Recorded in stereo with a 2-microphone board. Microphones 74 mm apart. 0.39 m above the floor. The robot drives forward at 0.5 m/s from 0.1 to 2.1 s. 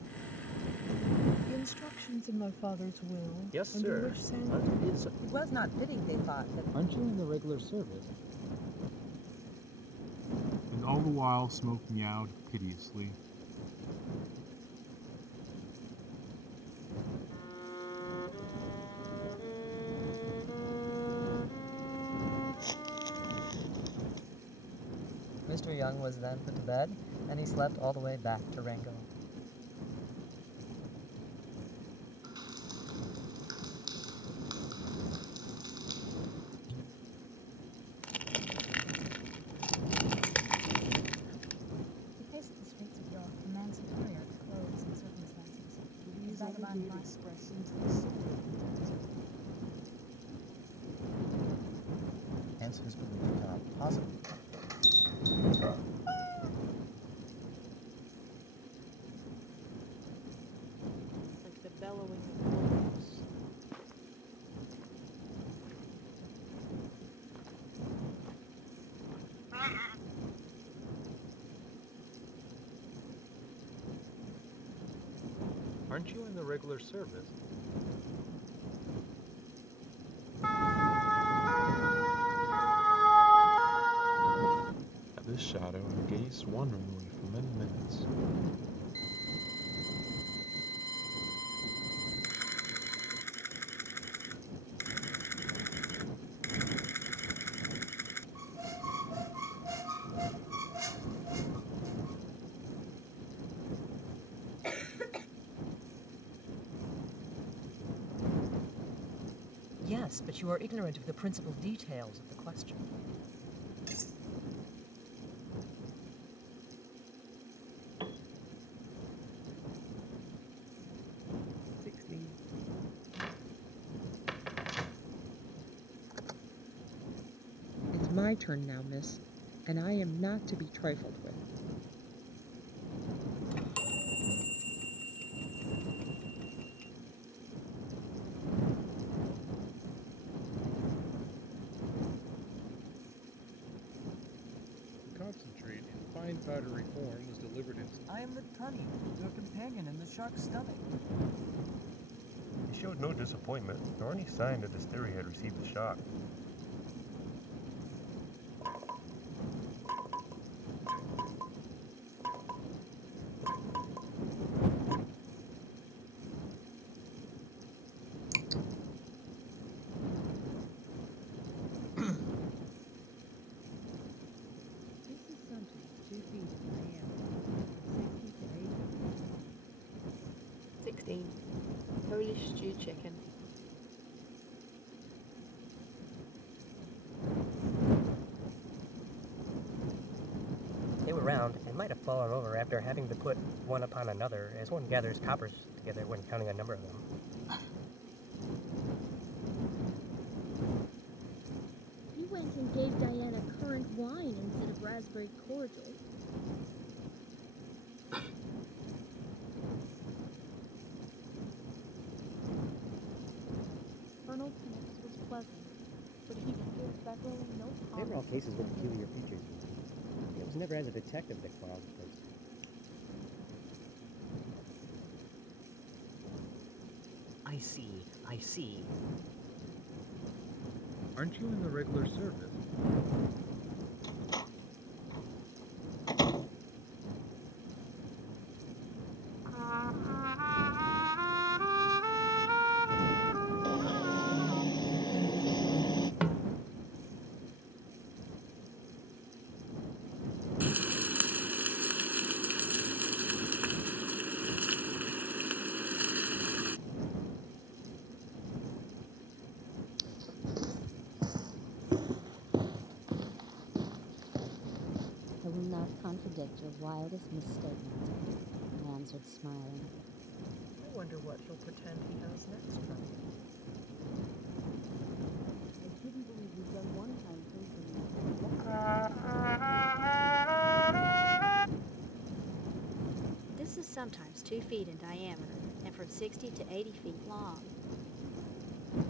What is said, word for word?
The instructions in my father's will. Yes, sir. Which Sandy... Is... It was not fitting, they thought, that... Aren't you in the regular service? And all the while, Smoke meowed piteously. Mister Young was then put to bed, and he slept all the way back to Rango. He faced the streets of York, a man superior to clothes and circumstances. His vagabond life expressed into the city. Hence his belief cannot possibly. Like the bellowing of wolves. Aren't you in the regular service? At this shadow, I gazed wonderingly for many minutes. Yes, but you are ignorant of the principal details of the question. Sixteen. It's my turn now, miss, and I am not to be trifled with. Concentrate in fine powdery form was delivered in... I am the tunny, your companion in the shark's stomach. He showed no disappointment, nor any sign that his theory had received a shock. sixteen. Polish stew chicken. They were round and might have fallen over after having to put one upon another, as one gathers coppers together when counting a number of them. You went and gave Diana currant wine instead of raspberry cordial. Colonel Penix was pleasant, but he could give Beverly no promise. They were all cases with peculiar features. It was never as a detective that Quarles approached. I see, I see. Aren't you in the regular service? I will not contradict your wildest misstatements, I answered, smiling. I wonder what he'll pretend he has next from you. I didn't believe you'd done one kind thing for me. This is sometimes two feet in diameter and from sixty to eighty feet long.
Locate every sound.
1.5 s a woman speaking: 35° left (ahead or behind)
3.5 s a man speaking: 35° right (ahead or behind)
5.2 s a woman speaking: 55° left (ahead or behind)
6.7 s a man speaking: 70° right (ahead or behind)
10.7 s a man speaking: 50° right (ahead or behind)
17.3 s a violin: 70° left (ahead or behind)
22.5 s crumpling: 65° left (ahead or behind)
25.5 s a man speaking: 60° left (ahead or behind)
32.2 s dripping: 80° right
36.7 s a pop: 85° left
38.0 s crushing: 20° left (ahead or behind)
42.2 s a woman speaking: 60° right (ahead or behind)
46.0 s a woman speaking: 45° right (ahead or behind)
52.6 s a man speaking: 55° left (ahead or behind)
54.2 s a bell: 50° right (ahead or behind)
56.1 s a cat meowing: 35° left (ahead or behind)
61.4 s a woman speaking: 15° right (ahead or behind)
63.7 s footsteps: 5° right (ahead or behind)
69.5 s a cat meowing: 45° right (ahead or behind)
75.9 s a man speaking: 15° left (ahead or behind)
80.4 s a siren: 5° left (ahead or behind); by 84.7 s centre (ahead or behind)
85.2 s a man speaking: 5° right (ahead or behind)
89.0 s a violin: 55° left (ahead or behind)
92.2 s a camera shutter: 35° left (ahead or behind)
98.3 s a squeak: 50° right (ahead or behind)
104.6 s a cough: 15° left (ahead or behind)
109.8 s a woman speaking: 10° right (ahead or behind)
113.9 s cutlery clinking: 35° right (ahead or behind)
118.0 s a piano: 80° right
121.8 s a woman speaking: 35° right (ahead or behind)
123.1 s a cupboard door: centre (ahead or behind)
126.1 s an alarm: 50° right (ahead or behind)
127.9 s a woman speaking: 60° left (ahead or behind)
133.5 s a chime: 15° left (ahead or behind)
145.1 s a man speaking: 15° left (ahead or behind)
148.1 s a man speaking: 45° right (ahead or behind)
152.7 s a man speaking: 40° left (ahead or behind)
158.6 s knocking: 35° right (ahead or behind)
168.3 s dripping: 50° right (ahead or behind)
172.0 s throat clearing: centre (ahead or behind)
175.1 s a woman speaking: 10° right (ahead or behind)
180.8 s a woman speaking: 25° left (ahead or behind)
191.1 s a man speaking: 50° right (ahead or behind)
197.5 s a cough: 55° right (ahead or behind)
202.2 s a woman speaking: 75° left (ahead or behind)
208.1 s a cough: 20° right (ahead or behind)
214.3 s a woman speaking: 10° left (ahead or behind)
218.0 s a man speaking: 50° left (ahead or behind)
222.6 s a finger snap: 70° right (ahead or behind)
227.4 s a man speaking: 30° right (ahead or behind)
231.2 s a man speaking: 20° left (ahead or behind)
234.0 s a door slam: 60° left (ahead or behind)
239.4 s a trumpet: 55° right (ahead or behind)
243.6 s an alarm: 75° left (ahead or behind)
246.2 s a snare drum: 15° right (ahead or behind)
250.6 s frying: 25° right (ahead or behind)
260.0 s footsteps: 55° right (ahead or behind); by 265.1 s 65° right (ahead or behind)
265.4 s a woman speaking: 60° right (ahead or behind)
270.8 s a woman speaking: 30° left (ahead or behind)
275.8 s a woman speaking: 40° left (ahead or behind)
278.6 s a trumpet: 45° left (ahead or behind)
283.6 s a woman speaking: 15° right (ahead or behind)